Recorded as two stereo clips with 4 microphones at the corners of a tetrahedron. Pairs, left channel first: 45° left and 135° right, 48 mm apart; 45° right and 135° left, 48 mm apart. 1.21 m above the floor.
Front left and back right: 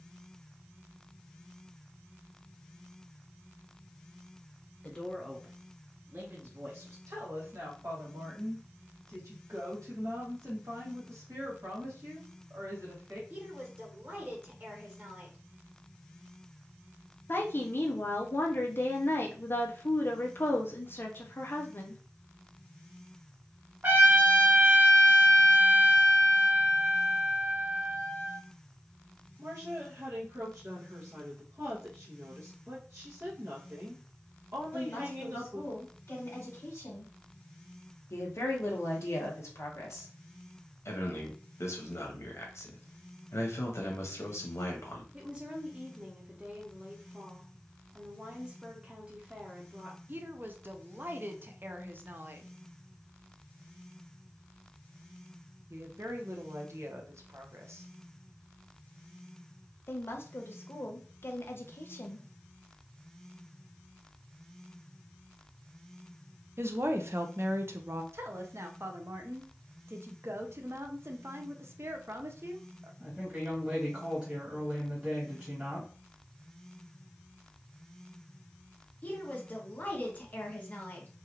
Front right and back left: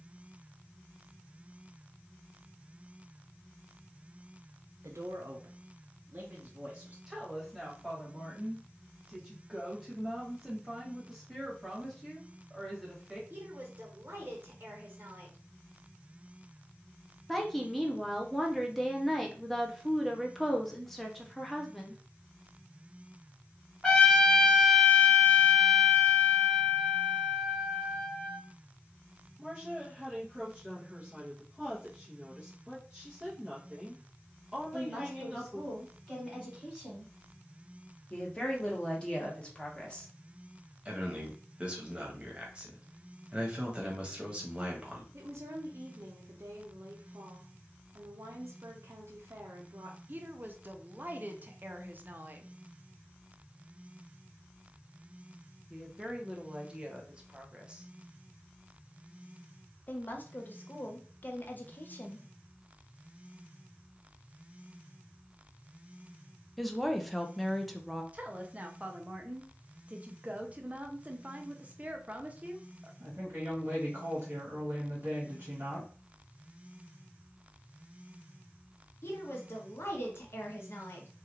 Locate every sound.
4.8 s a man speaking: 115° left, 0.7 m; by 7.0 s 160° right, 1.1 m
7.1 s a woman speaking: 145° right, 1.4 m
13.3 s a woman speaking: straight behind, 1.3 m
17.3 s a woman speaking: 40° left, 0.6 m
23.8 s a trumpet: 110° right, 1.4 m
29.4 s a woman speaking: 145° right, 0.8 m
34.7 s a woman speaking: 30° left, 1.4 m
38.1 s a woman speaking: 25° left, 1.0 m
40.9 s a man speaking: 65° left, 1.0 m
45.1 s a woman speaking: 155° left, 0.6 m
50.1 s a woman speaking: straight behind, 0.5 m
55.7 s a woman speaking: 155° right, 0.7 m
59.9 s a woman speaking: 5° left, 0.6 m
66.6 s a woman speaking: 135° right, 0.5 m
68.1 s a woman speaking: 165° right, 0.5 m
73.0 s a woman speaking: 155° left, 1.1 m
79.0 s a woman speaking: 10° right, 1.0 m